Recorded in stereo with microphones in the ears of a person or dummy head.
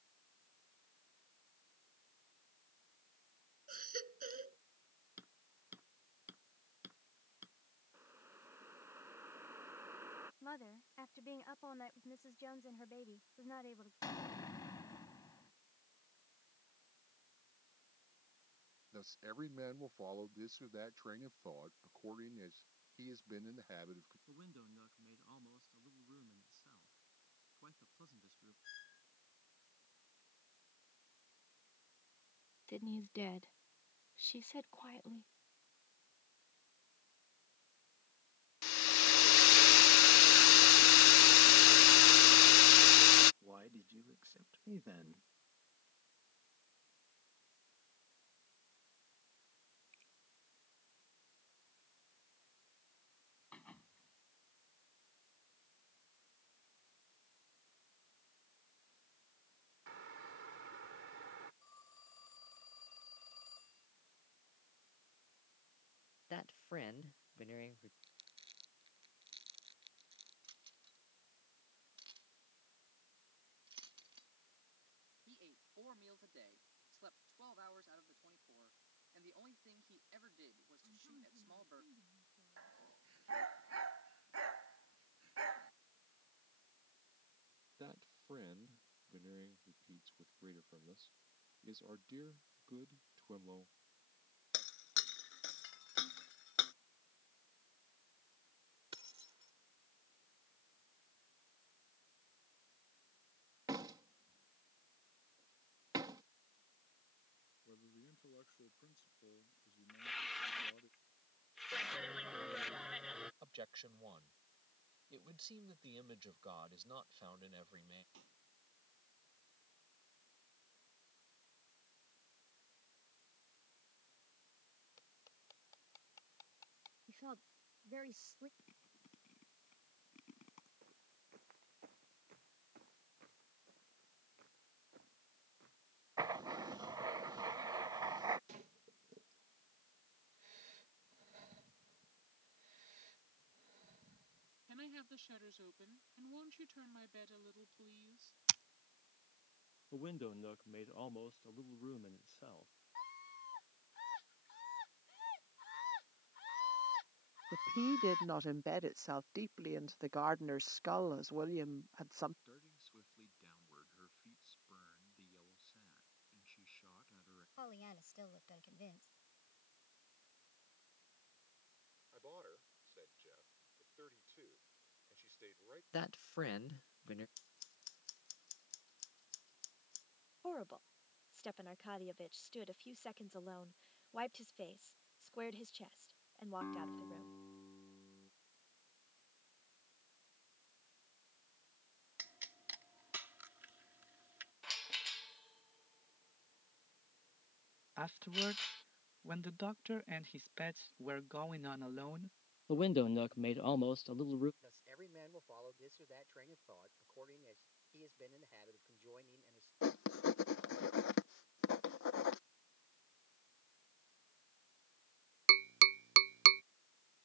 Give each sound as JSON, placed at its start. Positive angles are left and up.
{"t": 3.7, "sound": "a baby crying", "side_deg": -50}
{"t": 5.2, "sound": "hammering", "side_deg": -15}
{"t": 7.9, "sound": "a whoosh", "side_deg": -20}
{"t": 10.4, "sound": "a woman speaking", "side_deg": 10}
{"t": 14.0, "sound": "an explosion", "side_deg": 15}
{"t": 18.9, "sound": "a man speaking", "side_deg": -25}
{"t": 24.3, "sound": "a man speaking", "side_deg": -85}
{"t": 28.6, "sound": "a squeak", "side_deg": 65}
{"t": 32.7, "sound": "a woman speaking", "side_deg": 15}
{"t": 38.6, "sound": "a hair dryer", "side_deg": 80}
{"t": 43.4, "sound": "a man speaking", "side_deg": -15}
{"t": 49.9, "sound": "a finger snap", "side_deg": -40}
{"t": 53.5, "sound": "a thud", "side_deg": 5}
{"t": 59.9, "sound": "a doorbell", "side_deg": -70}
{"t": 61.6, "sound": "a phone ringing", "side_deg": 15}
{"t": 66.3, "sound": "a man speaking", "side_deg": 35}
{"t": 68.0, "sound": "crumpling", "side_deg": -30}
{"t": 70.4, "sound": "keys jangling", "side_deg": -30}
{"t": 75.3, "sound": "a man speaking", "side_deg": -75}
{"t": 80.8, "sound": "a woman speaking", "side_deg": -65}
{"t": 82.6, "sound": "a dog barking", "side_deg": -85}
{"t": 87.8, "sound": "a man speaking", "side_deg": -20}
{"t": 94.5, "sound": "breaking glass", "side_deg": 65}
{"t": 98.9, "sound": "keys jangling", "side_deg": -35}
{"t": 103.7, "sound": "a door slam", "side_deg": -20}
{"t": 107.7, "sound": "a man speaking", "side_deg": 55}
{"t": 109.9, "sound": "tearing paper", "side_deg": -5}
{"t": 111.7, "sound": "a clap", "side_deg": -10}
{"t": 113.4, "sound": "a man speaking", "side_deg": -25}
{"t": 118.1, "sound": "a pop", "side_deg": -70}
{"t": 125.0, "sound": "cutlery clinking", "side_deg": 20}
{"t": 127.1, "sound": "a woman speaking", "side_deg": -50}
{"t": 128.6, "sound": "chewing", "side_deg": 35}
{"t": 130.8, "sound": "footsteps", "side_deg": -55}
{"t": 136.2, "sound": "writing", "side_deg": -25}
{"t": 138.5, "sound": "breathing", "side_deg": -40}
{"t": 144.7, "sound": "a woman speaking", "side_deg": -80}
{"t": 148.5, "sound": "scissors", "side_deg": -80}
{"t": 149.9, "sound": "a man speaking", "side_deg": 30}
{"t": 152.9, "sound": "a scream", "side_deg": 55}
{"t": 157.5, "sound": "a woman speaking", "side_deg": -20}
{"t": 162.4, "sound": "a man speaking", "side_deg": 0}
{"t": 167.6, "sound": "a woman speaking", "side_deg": 45}
{"t": 172.1, "sound": "a man speaking", "side_deg": -10}
{"t": 175.9, "sound": "a man speaking", "side_deg": 70}
{"t": 177.4, "sound": "scissors", "side_deg": 70}
{"t": 180.4, "sound": "a woman speaking", "side_deg": 5}
{"t": 186.6, "sound": "a guitar", "side_deg": 10}
{"t": 192.2, "sound": "a pop", "side_deg": -5}
{"t": 194.6, "sound": "a rattle", "side_deg": 0}
{"t": 198.0, "sound": "a man speaking", "side_deg": -5}
{"t": 202.7, "sound": "a man speaking", "side_deg": 35}
{"t": 204.6, "sound": "a man speaking", "side_deg": -15}
{"t": 209.8, "sound": "writing", "side_deg": 65}
{"t": 215.5, "sound": "tapping", "side_deg": -65}